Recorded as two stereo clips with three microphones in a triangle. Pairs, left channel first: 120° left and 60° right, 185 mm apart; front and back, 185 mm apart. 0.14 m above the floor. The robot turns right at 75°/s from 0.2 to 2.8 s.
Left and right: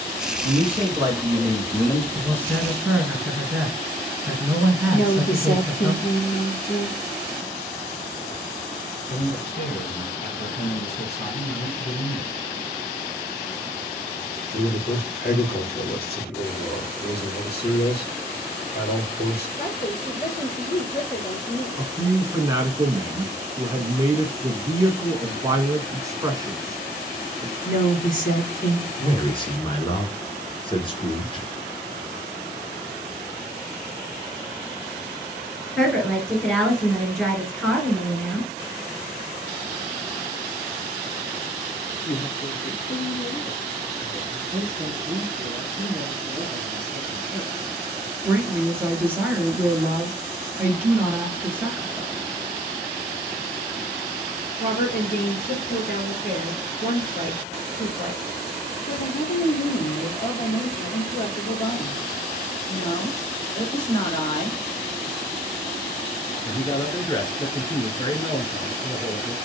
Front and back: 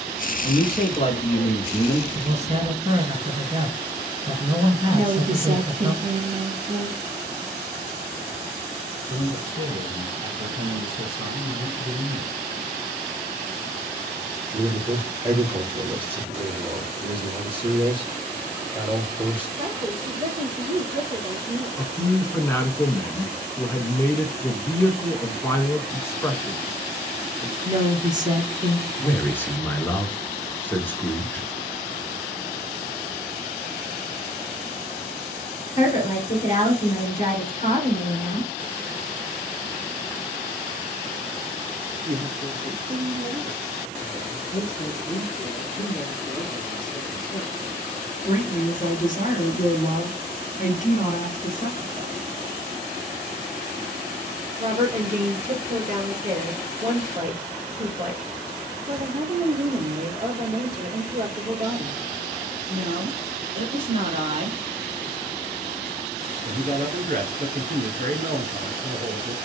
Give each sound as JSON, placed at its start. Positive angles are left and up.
{"t": 0.4, "sound": "a man speaking", "azimuth_deg": -50, "distance_m": 1.7}
{"t": 2.1, "sound": "a man speaking", "azimuth_deg": 175, "distance_m": 1.5}
{"t": 4.9, "sound": "a woman speaking", "azimuth_deg": 135, "distance_m": 2.5}
{"t": 9.1, "sound": "a man speaking", "azimuth_deg": 120, "distance_m": 3.0}
{"t": 14.5, "sound": "a man speaking", "azimuth_deg": 120, "distance_m": 2.5}
{"t": 19.6, "sound": "a woman speaking", "azimuth_deg": 120, "distance_m": 2.5}
{"t": 21.8, "sound": "a man speaking", "azimuth_deg": -45, "distance_m": 1.0}
{"t": 27.6, "sound": "a woman speaking", "azimuth_deg": 120, "distance_m": 2.0}
{"t": 29.0, "sound": "a man speaking", "azimuth_deg": 75, "distance_m": 1.6}
{"t": 35.8, "sound": "a woman speaking", "azimuth_deg": 35, "distance_m": 2.0}
{"t": 42.0, "sound": "a man speaking", "azimuth_deg": 145, "distance_m": 2.0}
{"t": 44.5, "sound": "a man speaking", "azimuth_deg": -40, "distance_m": 1.9}
{"t": 48.2, "sound": "a woman speaking", "azimuth_deg": 15, "distance_m": 1.8}
{"t": 54.6, "sound": "a woman speaking", "azimuth_deg": 135, "distance_m": 2.5}
{"t": 58.9, "sound": "a woman speaking", "azimuth_deg": 135, "distance_m": 2.5}
{"t": 62.7, "sound": "a woman speaking", "azimuth_deg": 165, "distance_m": 1.7}
{"t": 66.5, "sound": "a man speaking", "azimuth_deg": 180, "distance_m": 1.5}